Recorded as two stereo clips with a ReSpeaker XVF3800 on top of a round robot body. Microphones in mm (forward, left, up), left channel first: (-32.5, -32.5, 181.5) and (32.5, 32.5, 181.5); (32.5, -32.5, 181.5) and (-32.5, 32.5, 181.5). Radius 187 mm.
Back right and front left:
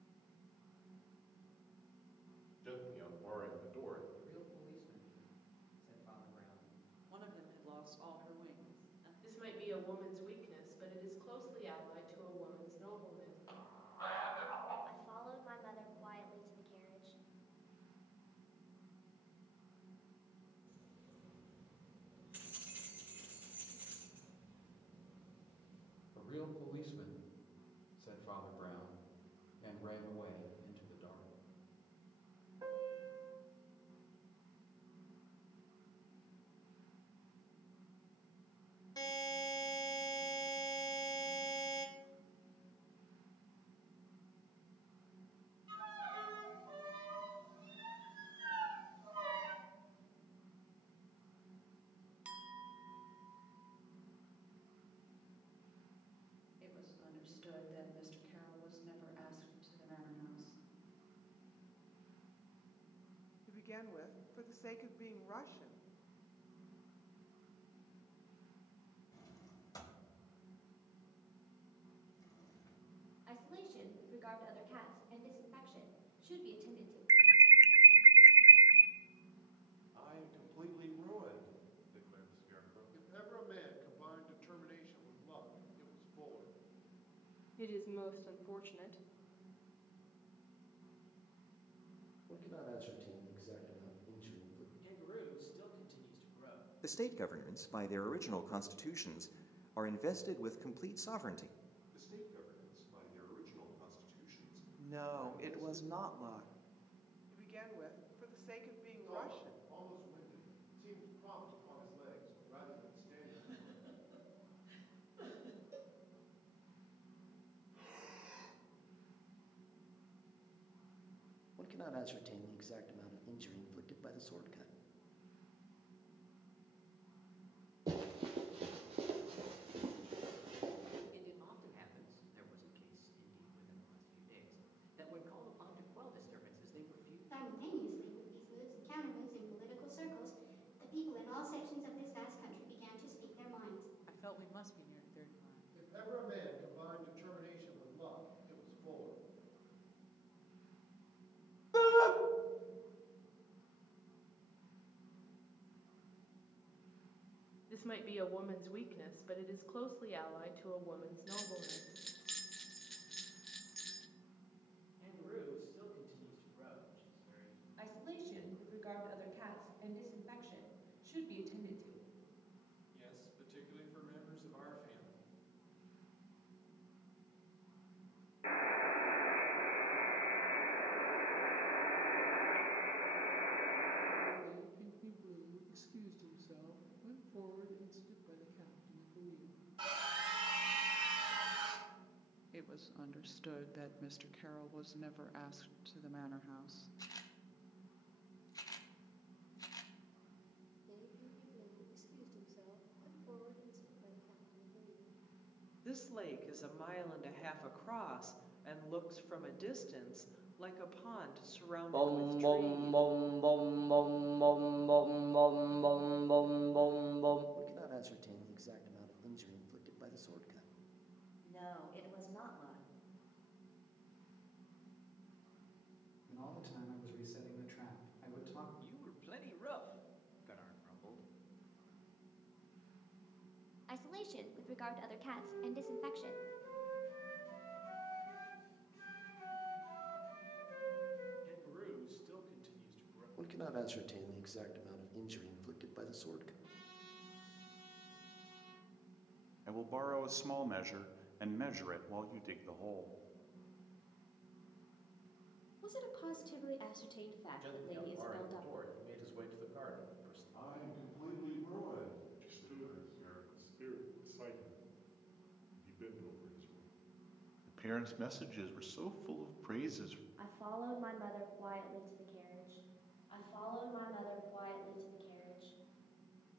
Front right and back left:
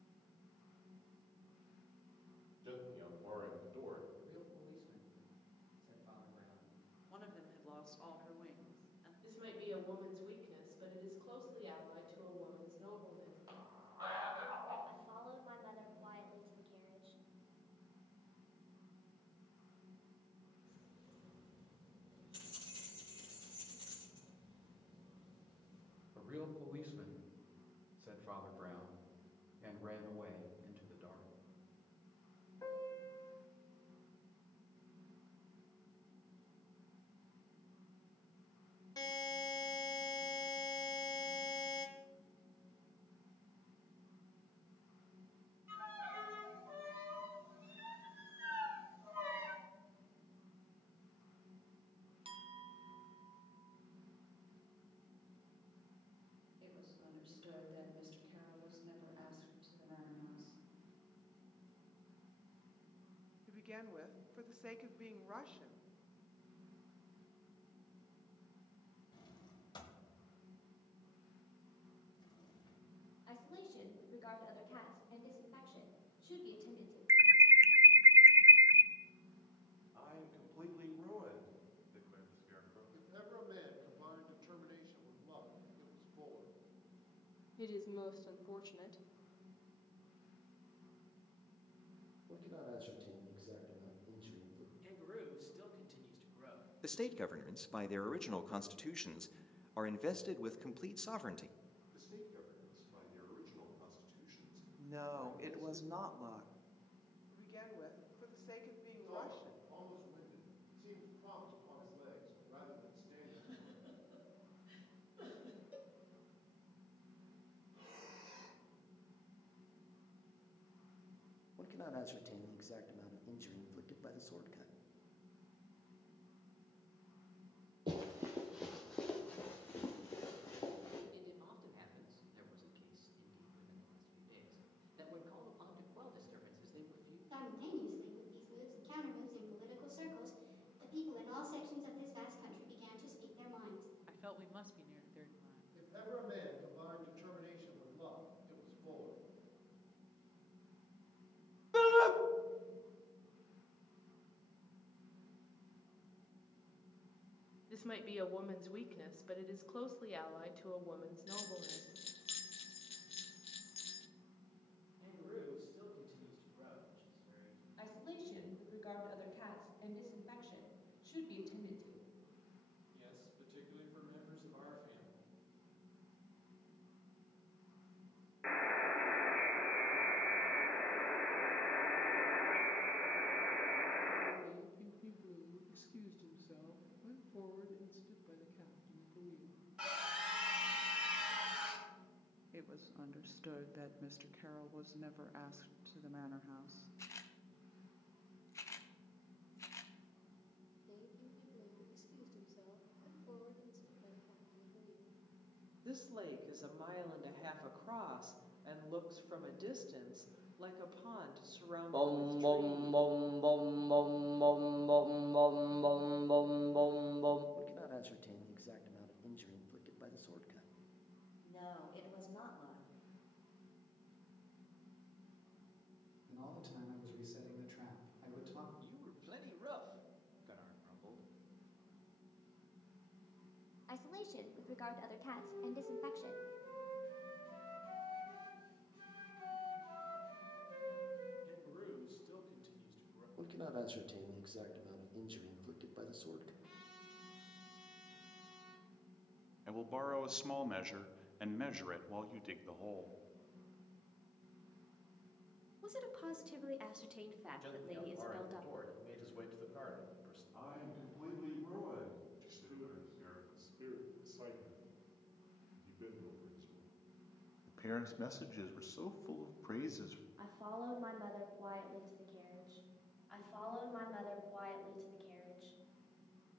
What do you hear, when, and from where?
2.6 s a man speaking: 145° left, 4.5 m; by 4.0 s 140° left, 3 m
4.1 s a man speaking: 150° left, 4.5 m
7.1 s a woman speaking: 35° left, 1.9 m
9.2 s a woman speaking: 135° left, 4 m
13.5 s a man speaking: 175° left, 5 m
14.8 s a woman speaking: 135° left, 1.9 m
20.6 s keys jangling: 115° left, 5.5 m
26.1 s a man speaking: 155° right, 2.5 m
32.6 s a piano: 5° left, 1.9 m
39.0 s a buzzer: 90° right, 1.7 m
45.7 s a violin: 70° left, 2.5 m
52.2 s a clink: 120° left, 1.0 m
56.6 s a woman speaking: 125° left, 4 m
63.5 s a woman speaking: 155° right, 1.0 m
69.1 s a drawer: 85° right, 1.4 m
73.3 s a woman speaking: 30° right, 2.5 m
77.1 s an alarm: 85° left, 0.6 m
79.9 s a man speaking: 70° left, 2.5 m
82.9 s a man speaking: 150° left, 1.9 m
87.6 s a woman speaking: 70° right, 1.1 m
92.3 s a man speaking: 155° left, 1.6 m
94.8 s a man speaking: 135° right, 2.5 m
96.8 s a man speaking: 125° right, 0.8 m
101.9 s a man speaking: 95° left, 4.5 m
104.8 s a woman speaking: 90° left, 0.9 m
107.3 s a woman speaking: 30° right, 1.6 m
109.0 s a man speaking: 115° left, 3 m
113.2 s a giggle: 95° left, 3.5 m
115.7 s a cowbell: 75° left, 1.4 m
117.7 s breathing: 120° left, 3.5 m
121.6 s a man speaking: 65° right, 1.3 m
127.9 s running footsteps: 95° left, 0.6 m; by 131.0 s 15° left, 2.0 m
131.1 s a man speaking: 100° left, 1.9 m
137.3 s a woman speaking: 160° left, 4.5 m
144.1 s a woman speaking: 160° right, 1.1 m
145.7 s a man speaking: 95° left, 4 m
151.7 s a shout: 135° right, 1.1 m
157.7 s a woman speaking: 105° right, 1.2 m
161.3 s a bell: 50° right, 0.6 m
165.0 s a man speaking: 105° left, 3 m
167.8 s a woman speaking: 5° right, 4 m
172.9 s a man speaking: 135° left, 3.5 m
178.4 s a buzzer: 135° right, 1.4 m
184.4 s a woman speaking: 10° left, 1.2 m
189.8 s a scream: 60° left, 4 m
192.5 s a woman speaking: 135° left, 0.8 m
197.0 s a camera shutter: 95° right, 0.9 m
200.9 s a woman speaking: straight ahead, 2.5 m
205.8 s a woman speaking: 145° left, 1.4 m
211.9 s singing: 95° left, 0.8 m
217.6 s a man speaking: 15° left, 1.2 m
221.4 s a woman speaking: 70° right, 1.6 m
226.3 s a man speaking: 155° left, 4 m
228.8 s a man speaking: 160° left, 1.2 m
233.9 s a woman speaking: 50° right, 1.3 m
235.3 s a flute: 170° left, 3 m
241.4 s a man speaking: 35° right, 2.5 m
243.4 s a man speaking: 135° left, 1.4 m
246.6 s a trumpet: 55° left, 4 m
249.7 s a man speaking: 60° left, 0.9 m
255.8 s a woman speaking: 145° right, 1.4 m
257.6 s a man speaking: 40° left, 3 m
260.5 s a man speaking: 145° right, 4 m
262.4 s a man speaking: 110° left, 2 m
267.7 s a man speaking: 40° right, 1.1 m
270.4 s a woman speaking: 100° left, 1.1 m
273.3 s a woman speaking: 140° right, 4.5 m